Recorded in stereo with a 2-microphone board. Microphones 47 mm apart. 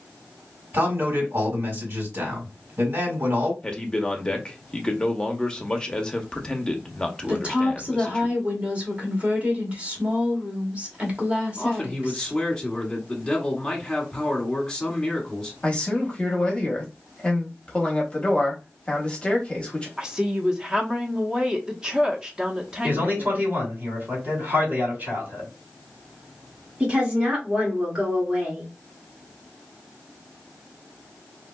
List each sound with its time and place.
0.7 s a man speaking: 55° right (ahead or behind), 2 m
3.6 s a man speaking: 20° left (ahead or behind), 0.7 m
7.3 s a woman speaking: 30° right (ahead or behind), 1.3 m
11.6 s a man speaking: 20° left (ahead or behind), 1.6 m
15.6 s a man speaking: 25° left (ahead or behind), 0.9 m
20.0 s a woman speaking: 15° right (ahead or behind), 0.8 m
22.8 s a man speaking: 40° right (ahead or behind), 2.5 m
26.8 s a woman speaking: 20° right (ahead or behind), 1.5 m